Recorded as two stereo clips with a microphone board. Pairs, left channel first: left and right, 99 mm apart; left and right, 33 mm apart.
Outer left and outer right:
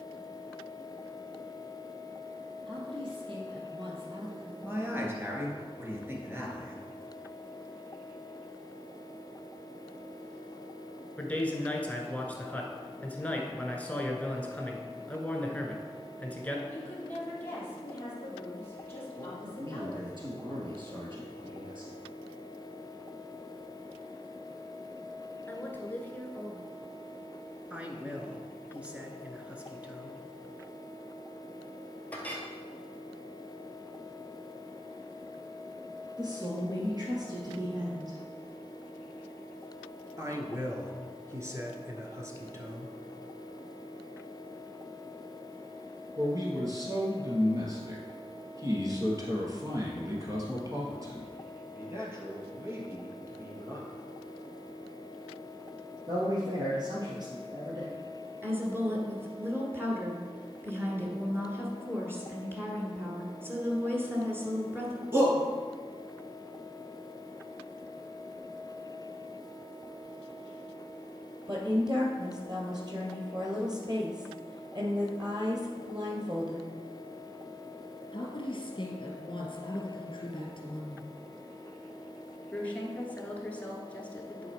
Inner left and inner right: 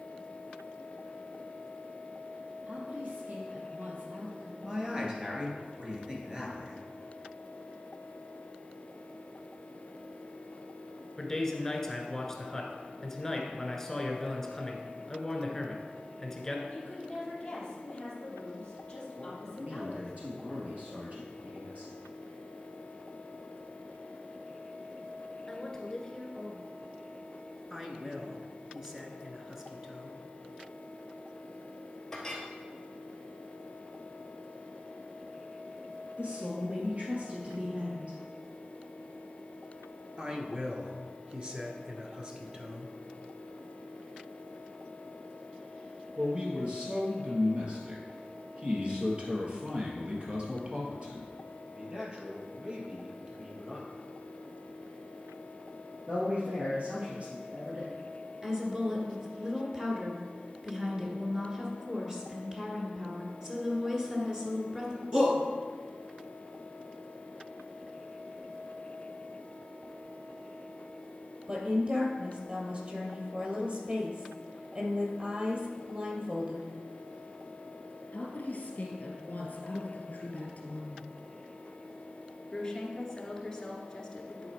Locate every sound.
2.7 s a woman speaking: 55° right (ahead or behind), 3 m
4.6 s a man speaking: 20° right (ahead or behind), 1.9 m
11.2 s a man speaking: 15° left (ahead or behind), 1.1 m
16.7 s a woman speaking: 20° left (ahead or behind), 2.5 m
19.2 s a man speaking: 50° right (ahead or behind), 1.6 m
25.5 s a woman speaking: 20° left (ahead or behind), 1.1 m
27.7 s a man speaking: 10° right (ahead or behind), 1.1 m
32.1 s a clink: 15° left (ahead or behind), 1.5 m
36.2 s a woman speaking: 35° right (ahead or behind), 2 m
40.2 s a man speaking: 30° right (ahead or behind), 1.3 m
46.2 s a man speaking: 35° right (ahead or behind), 1.9 m
51.7 s a man speaking: 25° right (ahead or behind), 2 m
56.1 s a man speaking: 40° right (ahead or behind), 2 m
58.4 s a woman speaking: 25° right (ahead or behind), 1.6 m
65.1 s a shout: 20° right (ahead or behind), 1.7 m
71.5 s a woman speaking: 40° right (ahead or behind), 2 m
78.1 s a woman speaking: 50° left (ahead or behind), 1.8 m
82.5 s a woman speaking: 15° left (ahead or behind), 1.4 m